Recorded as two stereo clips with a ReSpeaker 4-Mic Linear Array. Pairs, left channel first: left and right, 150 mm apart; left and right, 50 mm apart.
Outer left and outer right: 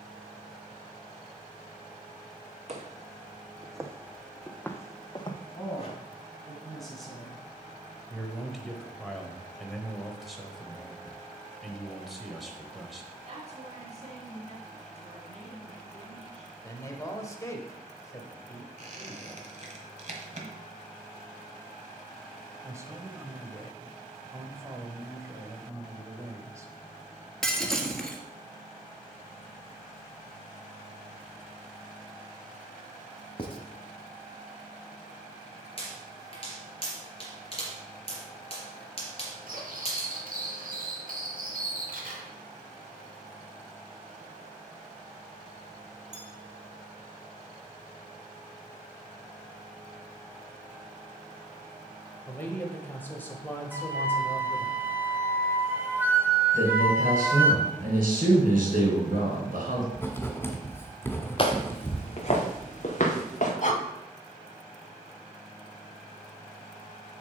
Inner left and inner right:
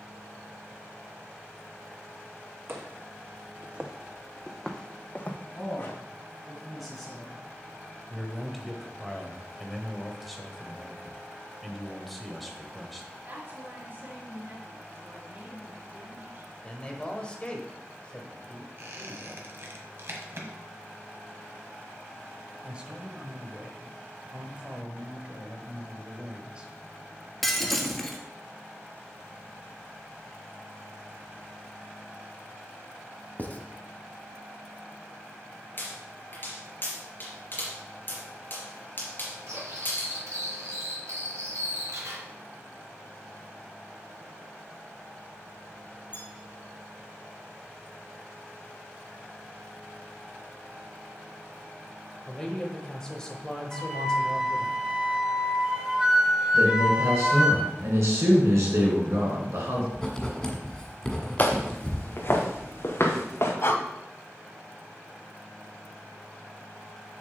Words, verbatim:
Oh, we're going to get the pile, and then we'll off to South America, and you won't see us for dust. That's what I'm saying. Then they've all escaped. I started on my way, on following the trail into the waves. The lady of the castle supplied Sir Launcelot with it. Then they passed on, and as soon as they were gone, the hunt.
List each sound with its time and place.
2.7 s footsteps: 50° right (ahead or behind), 1.4 m; by 6.0 s 45° left (ahead or behind), 1.4 m
5.5 s a man speaking: centre (ahead or behind), 2 m
8.1 s a man speaking: centre (ahead or behind), 1.0 m
13.2 s a woman speaking: 50° right (ahead or behind), 3 m
16.6 s a man speaking: 20° left (ahead or behind), 1.2 m
18.8 s a squeak: 50° right (ahead or behind), 1.4 m
22.6 s a man speaking: 20° right (ahead or behind), 1.1 m
27.4 s breaking glass: centre (ahead or behind), 1.3 m
33.4 s writing: 35° left (ahead or behind), 0.9 m
35.8 s a pop: 40° left (ahead or behind), 3 m
39.5 s cutlery clinking: 70° right (ahead or behind), 2.5 m
46.1 s a bell: 40° left (ahead or behind), 1.9 m
52.3 s a man speaking: 15° left (ahead or behind), 1.2 m
53.7 s a flute: 15° right (ahead or behind), 1.0 m
56.5 s a man speaking: 70° right (ahead or behind), 3 m
59.9 s writing: 15° left (ahead or behind), 1.6 m
61.4 s footsteps: 40° left (ahead or behind), 1.7 m; by 63.5 s 55° left (ahead or behind), 2.5 m
63.6 s breathing: 55° left (ahead or behind), 0.8 m